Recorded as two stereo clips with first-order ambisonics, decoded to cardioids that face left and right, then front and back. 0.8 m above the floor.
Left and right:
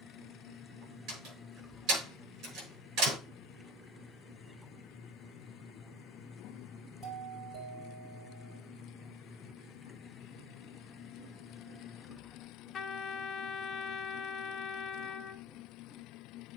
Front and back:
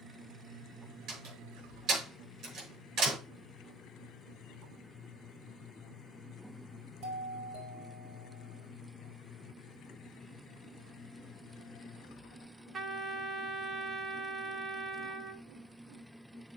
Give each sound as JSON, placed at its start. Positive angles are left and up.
{"t": 1.1, "sound": "a door slam", "azimuth_deg": -140, "distance_m": 7.5}
{"t": 7.0, "sound": "a doorbell", "azimuth_deg": -160, "distance_m": 4.0}
{"t": 12.7, "sound": "a trumpet", "azimuth_deg": 130, "distance_m": 0.5}